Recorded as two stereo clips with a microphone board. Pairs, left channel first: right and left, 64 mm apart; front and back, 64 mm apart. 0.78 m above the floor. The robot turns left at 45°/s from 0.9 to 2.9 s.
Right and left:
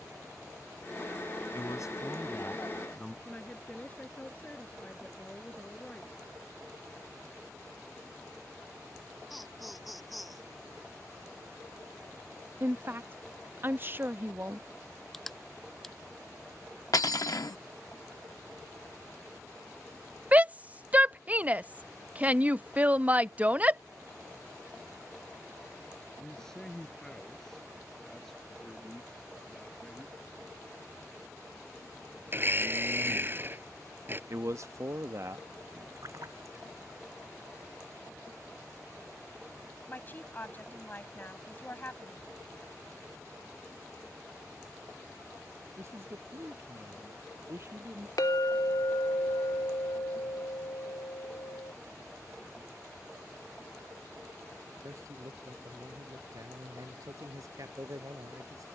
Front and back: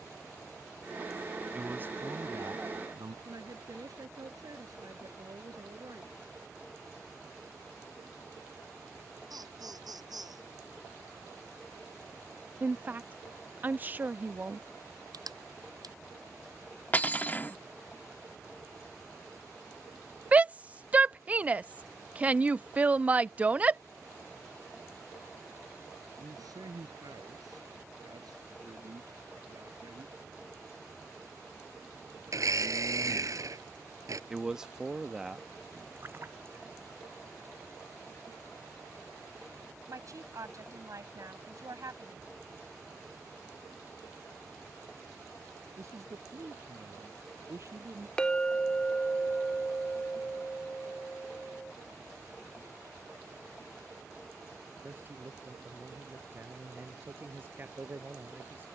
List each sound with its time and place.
1.5 s a man speaking: 110° right; by 3.1 s 170° right
3.2 s a woman speaking: 155° right
9.3 s laughter: straight behind
12.6 s a woman speaking: 130° left
15.1 s crushing: 175° right
16.9 s cutlery clinking: 65° right
20.3 s a shout: 135° left
26.2 s a man speaking: 170° right
32.3 s a blender: 150° left
34.3 s a man speaking: 100° left
36.0 s a splash: 125° left
39.9 s a woman speaking: 150° right
45.8 s a man speaking: 140° left
48.2 s a clink: 75° right
54.8 s a man speaking: 120° left